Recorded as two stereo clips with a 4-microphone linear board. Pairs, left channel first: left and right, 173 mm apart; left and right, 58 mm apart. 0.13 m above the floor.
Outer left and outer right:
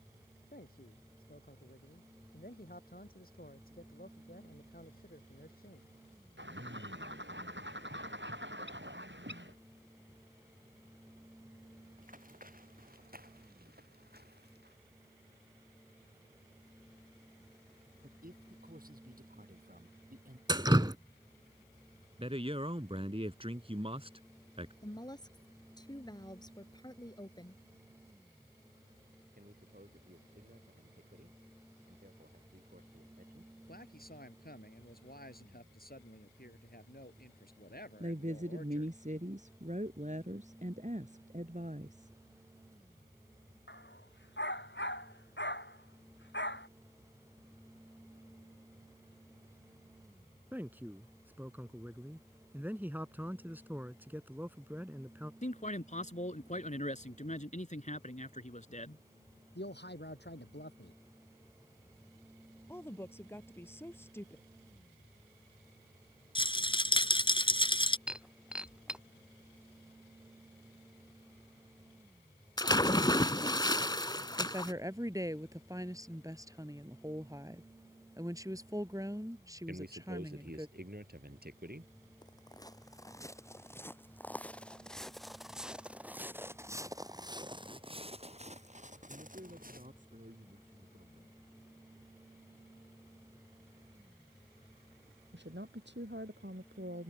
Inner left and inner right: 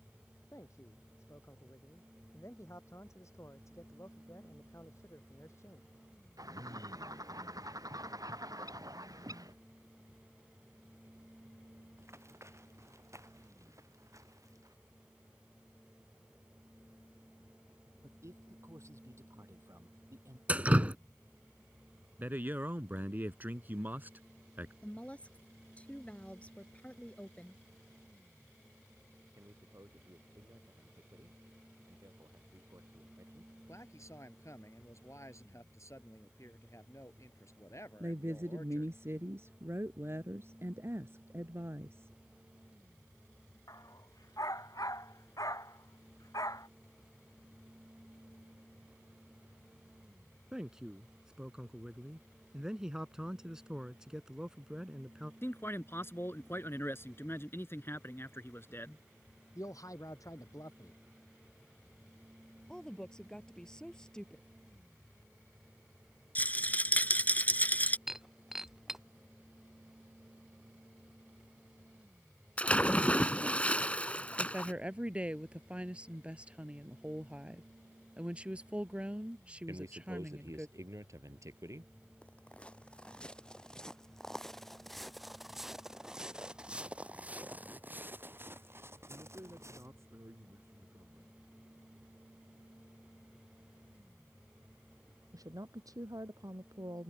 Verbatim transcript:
Thank you, Slow Culture Wizard. And then he hopped onto the store to get the loaf of bread and the pound of sugar from Nurse Jane. But if the courses we departed from, the end... Better your own brandy if drink you must. Like the mollusk's two valves were partly open. Can we suppose that he is ignorant of antiquity, and therefore has recourse to his husband? Blackie saw him coming and was wise enough to suddenly appear to have no interest whatever. They visited many cities, wrote letters, and asked advice. Thank you, spoke Uncle Wiggily, and then he hopped on to the store to get the loaf of bread and the pound. It seemed quite impossible and quite uninteresting to imagine anything happening after he was dead. The old highbrow tried to bluff me. All the books have got to be so stupid. I fed her every day with the finest and best honey in the whole hive. And when she was full grown, she was a charming and good... He is ignorant of antiquity? You should not be too hard upon the poor old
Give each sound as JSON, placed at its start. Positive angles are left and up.
{"t": 0.5, "sound": "a man speaking", "side_deg": 55}
{"t": 6.4, "sound": "a bird", "side_deg": -80}
{"t": 12.0, "sound": "running footsteps", "side_deg": -45}
{"t": 18.0, "sound": "a man speaking", "side_deg": -50}
{"t": 20.5, "sound": "dripping", "side_deg": -25}
{"t": 22.2, "sound": "a man speaking", "side_deg": -30}
{"t": 24.8, "sound": "a woman speaking", "side_deg": 25}
{"t": 29.3, "sound": "a man speaking", "side_deg": -50}
{"t": 33.7, "sound": "a man speaking", "side_deg": 55}
{"t": 38.0, "sound": "a woman speaking", "side_deg": -45}
{"t": 43.7, "sound": "a dog barking", "side_deg": 80}
{"t": 50.5, "sound": "a man speaking", "side_deg": -10}
{"t": 55.4, "sound": "a man speaking", "side_deg": 40}
{"t": 59.5, "sound": "a man speaking", "side_deg": 70}
{"t": 62.7, "sound": "a woman speaking", "side_deg": 15}
{"t": 66.3, "sound": "a rattle", "side_deg": 25}
{"t": 68.1, "sound": "breaking glass", "side_deg": -5}
{"t": 72.6, "sound": "a splash", "side_deg": 25}
{"t": 74.4, "sound": "a woman speaking", "side_deg": -20}
{"t": 79.7, "sound": "a man speaking", "side_deg": -60}
{"t": 82.2, "sound": "footsteps", "side_deg": 20}
{"t": 89.1, "sound": "a man speaking", "side_deg": -45}
{"t": 95.3, "sound": "a woman speaking", "side_deg": -75}